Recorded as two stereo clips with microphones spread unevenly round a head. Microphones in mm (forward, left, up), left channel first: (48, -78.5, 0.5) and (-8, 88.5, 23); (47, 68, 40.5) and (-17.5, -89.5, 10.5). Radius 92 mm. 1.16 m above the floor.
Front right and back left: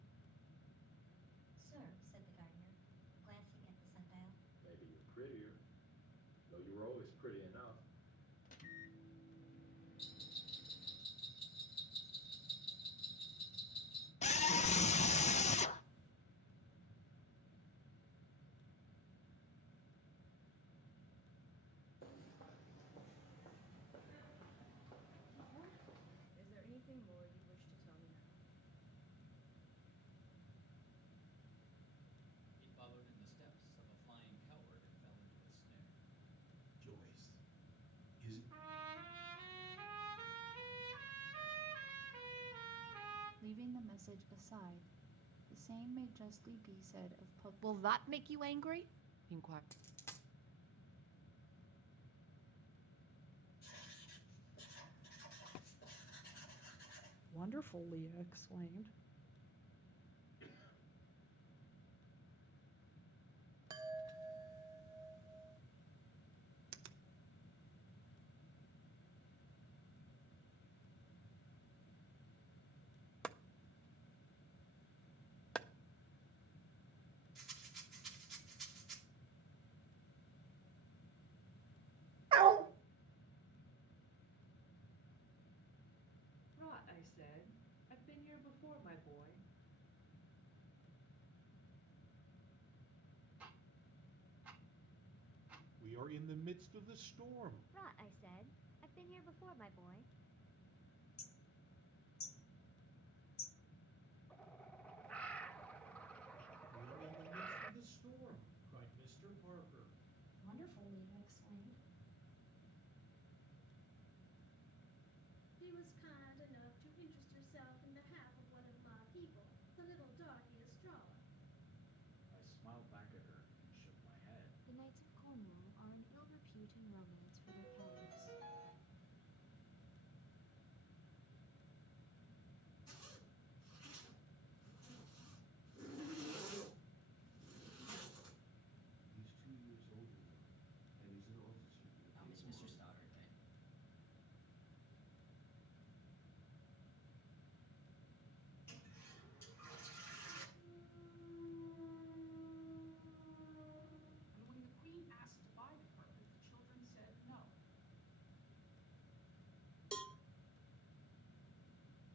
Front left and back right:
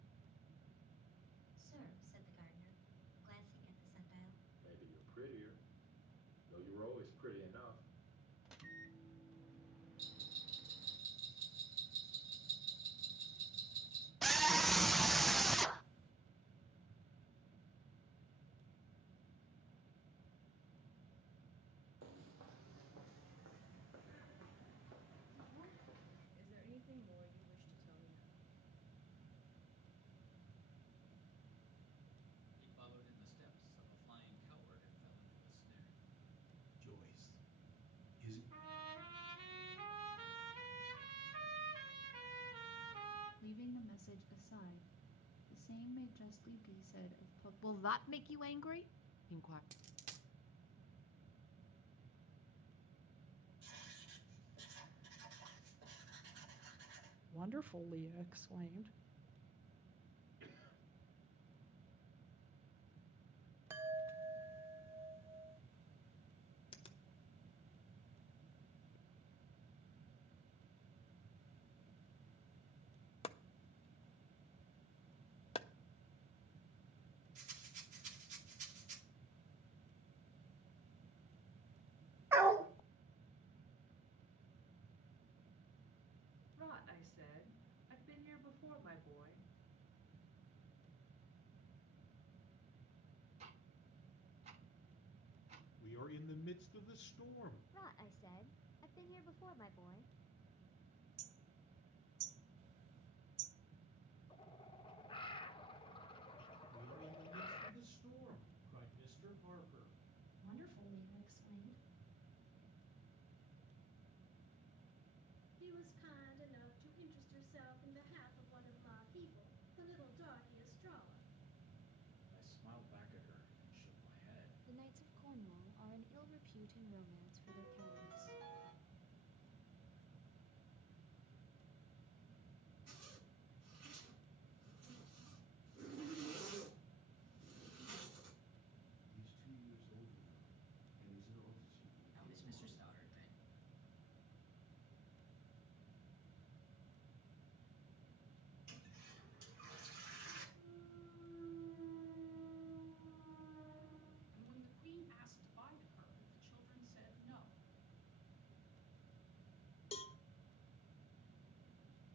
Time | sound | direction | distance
1.6 | a woman speaking | 150° right | 7 m
4.6 | a man speaking | 110° right | 4 m
8.4 | a microwave | 25° right | 0.9 m
10.0 | a bell | 135° right | 5 m
14.2 | a scream | 25° right | 0.5 m
22.0 | footsteps | 110° right | 1.8 m
26.4 | a woman speaking | 160° right | 1.5 m
32.6 | a man speaking | 125° right | 5 m
36.8 | a man speaking | 160° right | 7.5 m
38.5 | a trumpet | 175° right | 3.5 m
43.4 | a woman speaking | 35° left | 0.8 m
47.6 | a woman speaking | 75° left | 0.5 m
49.7 | a dropped coin | 150° right | 0.8 m
53.6 | writing | 110° right | 2.5 m
57.3 | a woman speaking | 90° right | 0.5 m
60.4 | a cough | 100° right | 3.5 m
63.7 | a chime | straight behind | 0.7 m
66.7 | a finger snap | 130° left | 0.8 m
73.2 | chopping | 10° left | 0.6 m
77.3 | a rattle | 160° right | 2.5 m
82.3 | a dog barking | 165° left | 1.0 m
86.6 | a woman speaking | 120° right | 3.5 m
93.4 | ticking | 170° right | 1.2 m
95.8 | a man speaking | 60° left | 0.9 m
97.7 | a woman speaking | 5° right | 0.7 m
101.2 | hammering | 90° right | 0.8 m
104.3 | a bird | 5° left | 0.7 m
106.7 | a man speaking | 175° right | 3.5 m
110.4 | a woman speaking | 140° right | 8 m
115.6 | a woman speaking | 115° right | 4 m
122.3 | a man speaking | 155° right | 2.5 m
124.7 | a woman speaking | 70° right | 0.9 m
127.5 | a piano | 135° right | 7 m
132.9 | a zipper | 140° right | 8.5 m
139.1 | a man speaking | 150° right | 5 m
142.1 | a man speaking | 135° right | 9.5 m
148.7 | a toilet flushing | 150° right | 9 m
150.6 | a clunk | 125° right | 3.5 m
154.3 | a woman speaking | 120° right | 5.5 m
159.9 | a cowbell | 15° left | 0.5 m